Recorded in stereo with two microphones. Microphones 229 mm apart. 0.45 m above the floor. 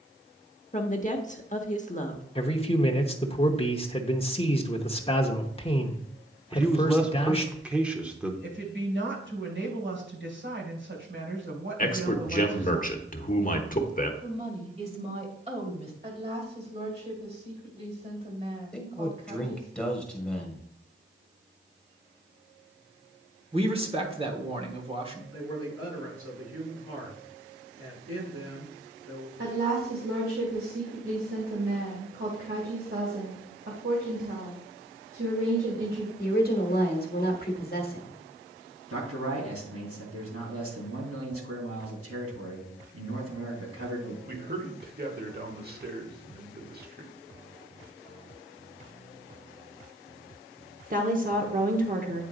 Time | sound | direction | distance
0.7 | a woman speaking | 30° left (ahead or behind) | 0.9 m
2.4 | a man speaking | 25° left (ahead or behind) | 0.7 m
6.5 | a man speaking | 5° right (ahead or behind) | 0.9 m
8.4 | a woman speaking | 50° right (ahead or behind) | 2.5 m
11.8 | a man speaking | 35° left (ahead or behind) | 1.0 m
14.2 | a woman speaking | 25° right (ahead or behind) | 2 m
16.0 | a woman speaking | 45° right (ahead or behind) | 2 m
18.7 | a man speaking | 5° left (ahead or behind) | 1.8 m
23.5 | a man speaking | 25° right (ahead or behind) | 1.2 m
25.3 | a man speaking | 80° right | 4 m
29.4 | a woman speaking | 60° right (ahead or behind) | 2 m
36.2 | a woman speaking | 40° left (ahead or behind) | 1.3 m
38.9 | a man speaking | 75° right (ahead or behind) | 3 m
44.3 | a man speaking | 40° right (ahead or behind) | 1.2 m
50.9 | a woman speaking | 35° right (ahead or behind) | 0.8 m